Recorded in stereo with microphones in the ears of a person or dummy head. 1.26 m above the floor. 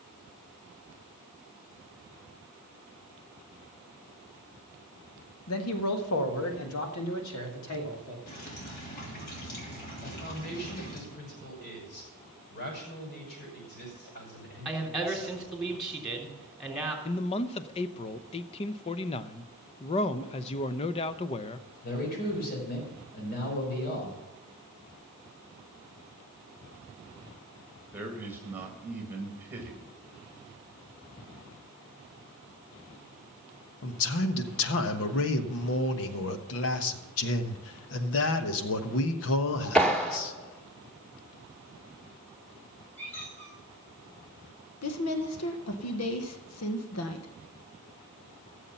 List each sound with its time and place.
5.5 s a man speaking: 85° left, 1.2 m
8.3 s dripping: 45° left (ahead or behind), 3 m
10.0 s a man speaking: 55° left (ahead or behind), 6 m
14.7 s a woman speaking: 5° right (ahead or behind), 3.5 m
17.1 s a man speaking: 30° left (ahead or behind), 0.7 m
21.8 s a man speaking: 55° left (ahead or behind), 4.5 m
27.9 s a man speaking: 15° right (ahead or behind), 2 m
33.8 s a man speaking: 75° left (ahead or behind), 1.2 m
39.8 s a clap: 5° left (ahead or behind), 2 m
43.0 s a squeak: 5° left (ahead or behind), 7 m
44.8 s a woman speaking: 75° left (ahead or behind), 1.1 m